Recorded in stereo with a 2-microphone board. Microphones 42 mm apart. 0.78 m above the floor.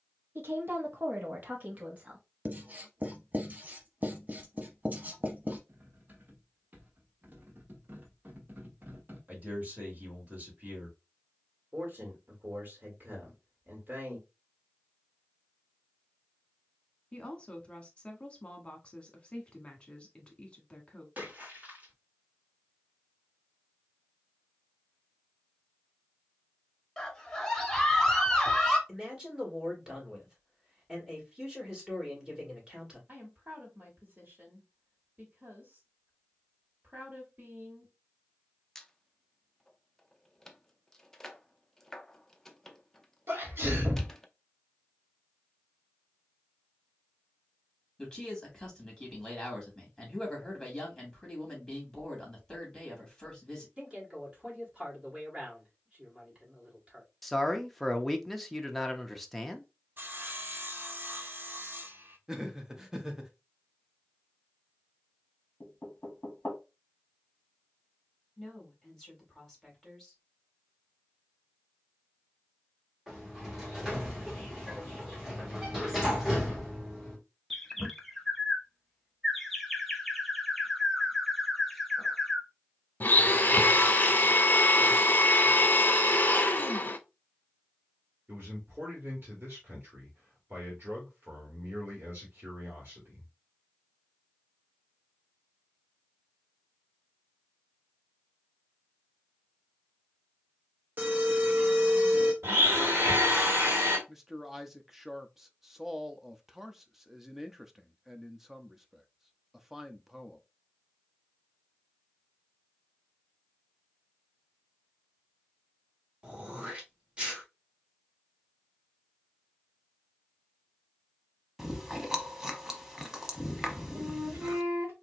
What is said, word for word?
He came down the corridor talking to himself. I dare say he will disappear. Fortune, of course, had come, and fame. He also thrust several small boxes of safety matches into each of their coats. Imagine the war done with, and a future historian giving an account of. I am proud of my position because proud of being Lucia is accustomed to keeping late hours with me, and who ever heard of a young and pretty woman being bored on the third day of her first visit? I think I'd go a twentieth part of the way around, she reminded him a little tart. Sorry for a weakness you do not understand? No, answered the prospectors. It was imported into this country by a drug firm merely as a curiosity. Mister Isaac Sharp's Saul of Tarsus is an interesting, and in some respects, a fine poem.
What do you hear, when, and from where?
0.3 s a woman speaking: 60° right (ahead or behind), 1.1 m; by 2.2 s 30° right (ahead or behind), 1.0 m
2.5 s writing: 40° right (ahead or behind), 0.8 m
5.7 s cutlery clinking: 45° right (ahead or behind), 1.1 m
9.3 s a man speaking: 40° right (ahead or behind), 1.9 m
11.7 s a man speaking: 45° right (ahead or behind), 1.7 m
17.1 s a woman speaking: 25° left (ahead or behind), 1.3 m
21.2 s a splash: 40° right (ahead or behind), 1.4 m
27.0 s a scream: 10° left (ahead or behind), 1.5 m
28.9 s a man speaking: 15° right (ahead or behind), 2 m
33.1 s a woman speaking: 40° right (ahead or behind), 1.6 m
38.8 s a squeak: 10° left (ahead or behind), 0.5 m
43.3 s a sneeze: 60° right (ahead or behind), 1.6 m
48.0 s a man speaking: 5° left (ahead or behind), 2.5 m
53.8 s a man speaking: 20° right (ahead or behind), 2.5 m
57.2 s a man speaking: 5° left (ahead or behind), 0.7 m
60.0 s sawing: 55° right (ahead or behind), 0.7 m
62.3 s laughter: 15° right (ahead or behind), 0.9 m
65.6 s knocking: 35° left (ahead or behind), 1.0 m
68.4 s a woman speaking: centre (ahead or behind), 2 m
73.1 s a sliding door: 10° right (ahead or behind), 1.8 m
77.5 s a bird: 5° left (ahead or behind), 0.6 m
83.0 s a blender: 45° left (ahead or behind), 0.5 m
88.3 s a man speaking: 50° right (ahead or behind), 1.6 m
101.0 s an alarm: 50° right (ahead or behind), 1.2 m
102.4 s a blender: 65° right (ahead or behind), 1.5 m
104.1 s a man speaking: 5° right (ahead or behind), 0.6 m
116.2 s throat clearing: 25° right (ahead or behind), 1.3 m
121.6 s chewing: 10° right (ahead or behind), 0.8 m
124.0 s a flute: 75° right (ahead or behind), 1.3 m